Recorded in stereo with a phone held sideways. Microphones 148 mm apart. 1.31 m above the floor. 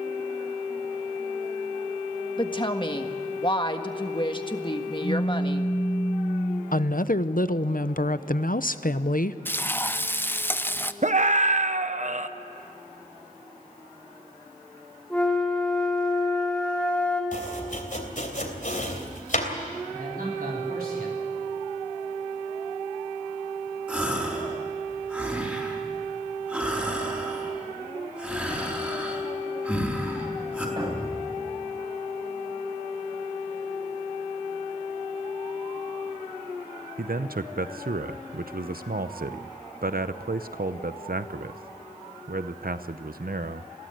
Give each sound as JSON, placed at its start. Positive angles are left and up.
{"t": 2.4, "sound": "a woman speaking", "side_deg": 35, "distance_m": 1.5}
{"t": 5.0, "sound": "a pop", "side_deg": 70, "distance_m": 1.8}
{"t": 6.7, "sound": "a woman speaking", "side_deg": 70, "distance_m": 0.7}
{"t": 9.4, "sound": "frying", "side_deg": 15, "distance_m": 0.6}
{"t": 11.0, "sound": "a scream", "side_deg": -55, "distance_m": 1.0}
{"t": 15.1, "sound": "a flute", "side_deg": 10, "distance_m": 4.0}
{"t": 17.3, "sound": "chopping", "side_deg": 65, "distance_m": 3.0}
{"t": 19.9, "sound": "a man speaking", "side_deg": -85, "distance_m": 4.5}
{"t": 23.9, "sound": "a gasp", "side_deg": -10, "distance_m": 4.5}
{"t": 30.8, "sound": "a thud", "side_deg": -35, "distance_m": 4.0}
{"t": 37.0, "sound": "a man speaking", "side_deg": -85, "distance_m": 0.7}